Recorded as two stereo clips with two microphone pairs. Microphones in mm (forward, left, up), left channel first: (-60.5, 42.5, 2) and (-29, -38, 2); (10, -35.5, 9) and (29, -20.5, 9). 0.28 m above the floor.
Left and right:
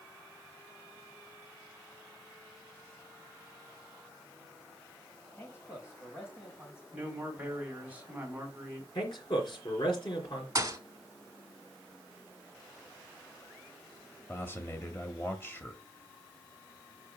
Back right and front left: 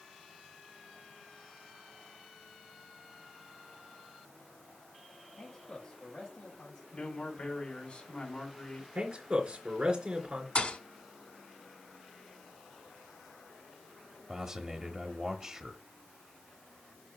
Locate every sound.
5.4 s a man speaking: 175° left, 5 m
6.9 s a man speaking: 140° right, 3 m
8.9 s a man speaking: 90° left, 3.5 m
10.6 s a thud: 120° right, 1.0 m
14.3 s a man speaking: 95° left, 0.9 m